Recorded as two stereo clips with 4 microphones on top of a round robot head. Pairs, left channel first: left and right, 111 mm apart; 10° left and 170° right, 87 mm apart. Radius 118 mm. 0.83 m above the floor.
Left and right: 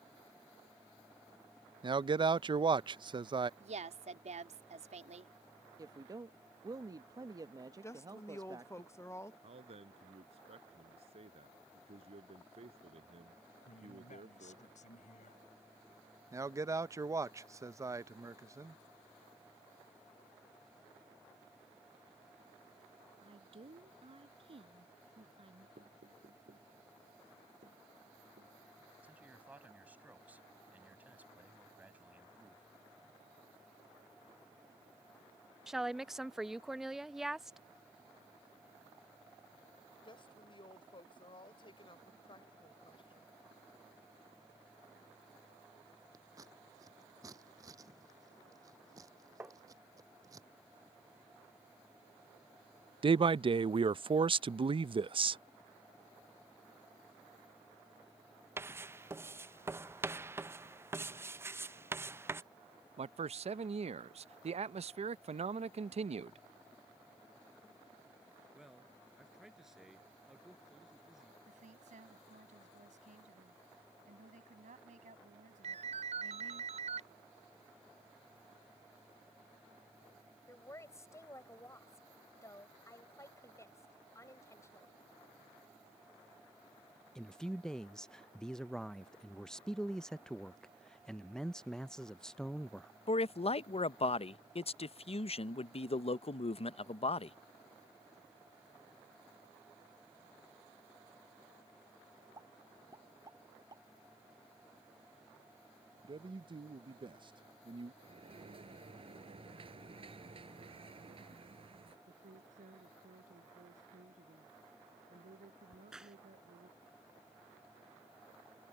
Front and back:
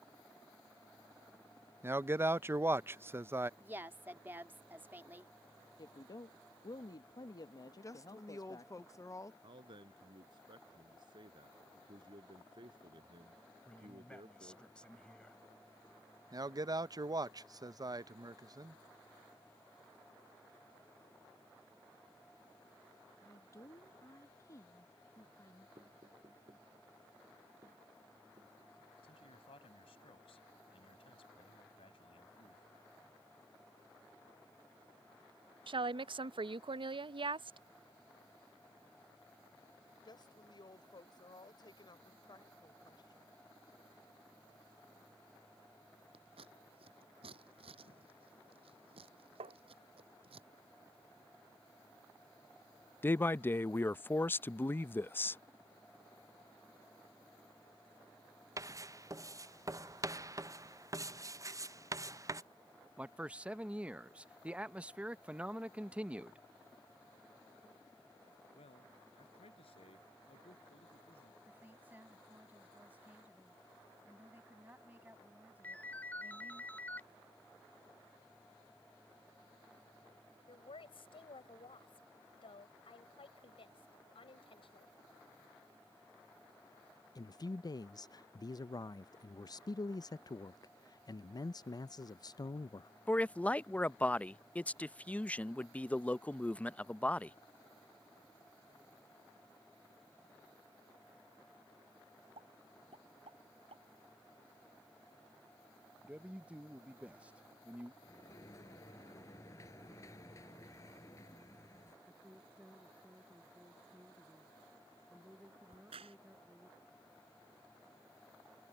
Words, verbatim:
Now get out your watch, says I. Yes, said Babs, as faintly. If we don't, we'll need plenty of magic Just to help us. Just when the old back. folks are old. How then can you expect him to say that? Because you have been faithful to him. You will therefore. In here. Now get out your watch, says I to Murchison. I do what I can. Center your thought on your strokes, and your tennis play will gradually improve. Shall I mix some for you, Cornelia? He asked. Just when the old folks are all taken up with practical questions. Day by day, we are forced to believe this. But for seven years, the atmospheric phenomena continued. Well, I've tried to say how difficult it is. The faint sound of Thornton's voice came to them, and though they could not make out the words of it, they knew. Your words sting like a wasp, though I am quite convinced, unintentionally. In a few days, these arrived and were speedily set to work, and immense masses of stone were... For if light were a body, its diffusion would be the local movement of a body. Whatever you do will be best. When you...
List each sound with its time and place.
1.8 s a man speaking: 115° right
3.6 s a woman speaking: 100° right
5.8 s a woman speaking: 35° right
7.8 s a woman speaking: 35° left
9.4 s a man speaking: 130° right
13.7 s a man speaking: 90° left
16.3 s a man speaking: 145° right
23.2 s a woman speaking: 50° right
25.8 s knocking: 120° right
29.0 s a man speaking: 15° right
35.7 s a woman speaking: 175° right
40.0 s a woman speaking: 45° left
46.1 s scissors: 155° right
49.4 s tapping: 165° right
53.0 s a man speaking: 55° right
58.6 s writing: 145° right
63.0 s a man speaking: 95° right
68.5 s a man speaking: 5° right
71.5 s a woman speaking: 95° right
75.6 s a ringtone: 65° right
80.5 s a woman speaking: 25° left
87.2 s a man speaking: 5° left
93.1 s a man speaking: 80° left
102.4 s a pop: 150° right
106.0 s a man speaking: 100° right
108.0 s a sliding door: 50° right
112.1 s a woman speaking: 90° right
115.7 s a crack: 175° right